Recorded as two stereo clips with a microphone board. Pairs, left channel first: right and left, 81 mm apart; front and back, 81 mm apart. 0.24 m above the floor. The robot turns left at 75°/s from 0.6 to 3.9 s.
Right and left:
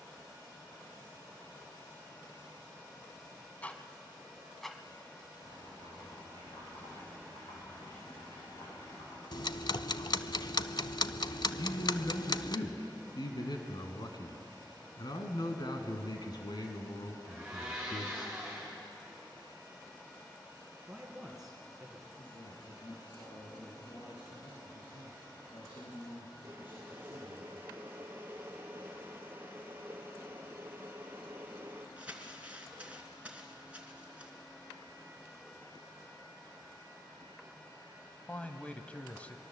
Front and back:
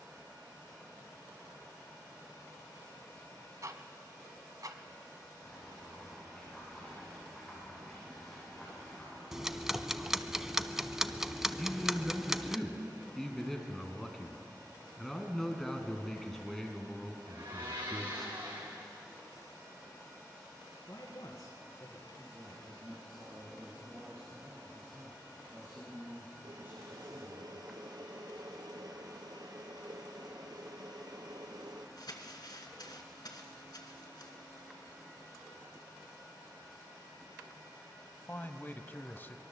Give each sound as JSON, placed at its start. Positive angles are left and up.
{"t": 3.6, "sound": "ticking", "azimuth_deg": -155, "distance_m": 1.4}
{"t": 5.4, "sound": "boiling", "azimuth_deg": -90, "distance_m": 9.5}
{"t": 9.3, "sound": "ticking", "azimuth_deg": -95, "distance_m": 0.6}
{"t": 11.6, "sound": "a man speaking", "azimuth_deg": -85, "distance_m": 2.5}
{"t": 17.3, "sound": "a blender", "azimuth_deg": 175, "distance_m": 7.5}
{"t": 20.9, "sound": "a man speaking", "azimuth_deg": 5, "distance_m": 2.5}
{"t": 22.2, "sound": "a man speaking", "azimuth_deg": -115, "distance_m": 6.0}
{"t": 26.4, "sound": "boiling", "azimuth_deg": 150, "distance_m": 1.9}
{"t": 32.0, "sound": "crumpling", "azimuth_deg": 15, "distance_m": 2.5}
{"t": 38.3, "sound": "a woman speaking", "azimuth_deg": -35, "distance_m": 1.0}